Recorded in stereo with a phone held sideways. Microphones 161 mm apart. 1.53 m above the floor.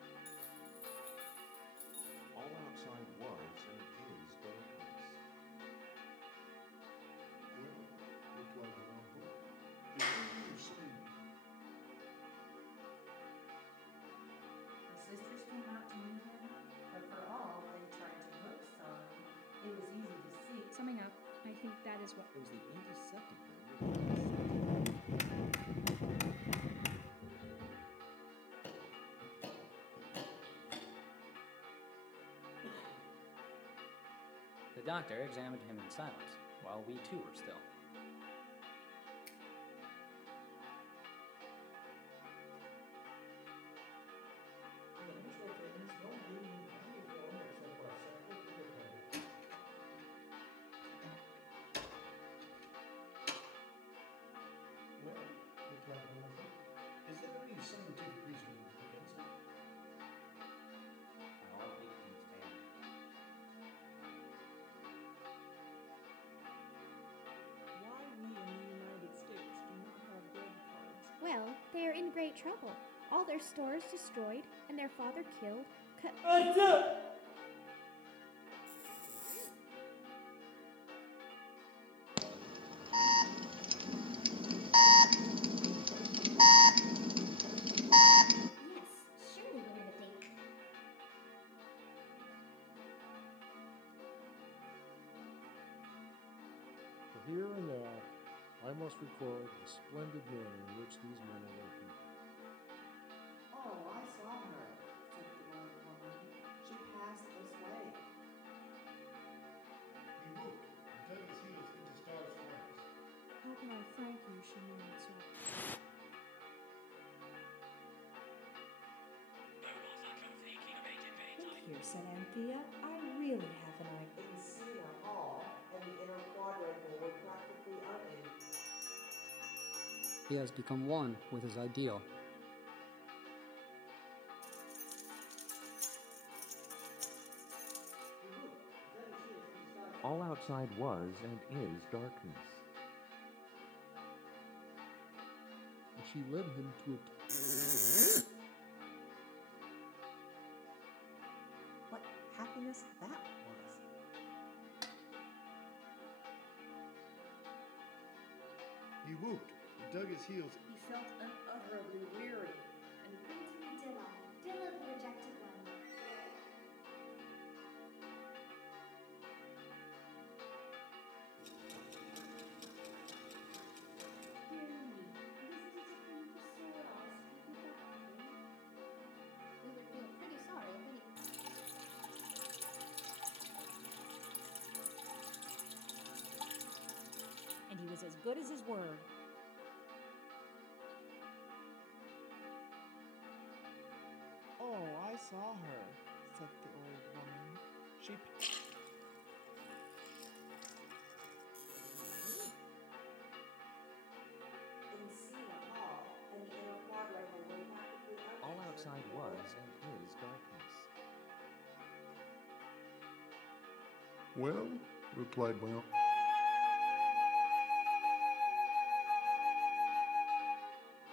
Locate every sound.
0.2 s keys jangling: 40° left (ahead or behind), 9 m
2.4 s a man speaking: 25° right (ahead or behind), 2 m
7.5 s a man speaking: 65° right (ahead or behind), 4 m
10.0 s a clap: 60° left (ahead or behind), 3.5 m
14.9 s a woman speaking: 20° right (ahead or behind), 9 m
20.7 s a woman speaking: 80° right, 0.7 m
22.3 s a man speaking: 75° right (ahead or behind), 1.7 m
23.8 s a bell: 45° left (ahead or behind), 0.8 m
27.2 s knocking: 70° left (ahead or behind), 5.5 m
28.6 s ticking: 10° left (ahead or behind), 7.5 m
32.6 s a cough: 40° left (ahead or behind), 4.5 m
34.8 s a man speaking: 5° right (ahead or behind), 1.3 m
39.3 s a finger snap: 70° left (ahead or behind), 1.7 m
45.0 s a man speaking: 50° right (ahead or behind), 7 m
49.1 s a door slam: 80° right, 2.5 m
55.0 s a man speaking: 90° right, 8 m
61.4 s a man speaking: 70° left (ahead or behind), 3.5 m
67.7 s a woman speaking: 35° right (ahead or behind), 1.7 m
71.2 s a woman speaking: 60° right (ahead or behind), 0.7 m
76.2 s a scream: 15° right (ahead or behind), 2 m
78.7 s a zipper: 55° right (ahead or behind), 1.7 m
82.2 s an alarm: 35° right (ahead or behind), 0.9 m
88.6 s a woman speaking: 75° left (ahead or behind), 3 m
90.2 s a finger snap: 10° right (ahead or behind), 7.5 m
97.1 s a man speaking: 30° right (ahead or behind), 0.9 m
103.5 s a woman speaking: 25° right (ahead or behind), 4.5 m
110.2 s a man speaking: 65° left (ahead or behind), 7.5 m
113.4 s a woman speaking: 75° right (ahead or behind), 1.6 m
115.3 s dripping: 10° left (ahead or behind), 0.5 m
119.6 s whispering: 55° right (ahead or behind), 3 m
121.4 s a woman speaking: 45° left (ahead or behind), 2.5 m
124.2 s a woman speaking: 35° left (ahead or behind), 4.5 m
128.4 s a bell: 20° right (ahead or behind), 5.5 m
130.3 s a man speaking: 30° right (ahead or behind), 0.6 m
134.4 s keys jangling: 45° right (ahead or behind), 2 m
138.2 s a man speaking: 25° right (ahead or behind), 6 m
140.0 s a man speaking: 10° left (ahead or behind), 0.7 m
146.0 s a man speaking: 35° right (ahead or behind), 0.6 m
147.3 s a zipper: 15° right (ahead or behind), 0.5 m
151.9 s a woman speaking: 20° left (ahead or behind), 2.5 m
154.8 s a snare drum: 25° right (ahead or behind), 1.7 m
159.0 s a man speaking: 75° left (ahead or behind), 1.2 m
160.7 s a woman speaking: 75° right (ahead or behind), 3 m
163.3 s a woman speaking: centre (ahead or behind), 5.5 m
165.8 s a squeak: 55° left (ahead or behind), 9.5 m
171.4 s ticking: 50° right (ahead or behind), 9 m
174.5 s a woman speaking: 85° right, 3 m
179.6 s a woman speaking: 25° left (ahead or behind), 3 m
181.2 s dripping: 40° right (ahead or behind), 1.4 m
187.7 s a woman speaking: 40° right (ahead or behind), 0.9 m
194.6 s a woman speaking: 45° right (ahead or behind), 0.9 m
198.4 s a splash: 55° left (ahead or behind), 1.5 m
201.5 s a zipper: 35° right (ahead or behind), 1.0 m
204.9 s a woman speaking: 50° right (ahead or behind), 4 m
208.4 s a man speaking: 20° left (ahead or behind), 1.1 m
214.3 s a man speaking: 5° right (ahead or behind), 1.0 m
215.9 s a flute: centre (ahead or behind), 2 m